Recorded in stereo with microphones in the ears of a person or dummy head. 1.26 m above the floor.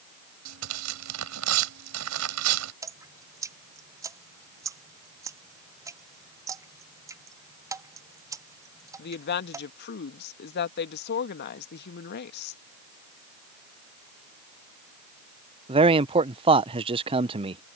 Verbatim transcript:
The advantage of prudes is that they disorganize the human race. A very important thought has just come to me.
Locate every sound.
0.5 s tearing paper: 80° right
2.8 s dripping: 20° right (ahead or behind)
9.0 s a woman speaking: 45° left (ahead or behind)
15.7 s a man speaking: 30° right (ahead or behind)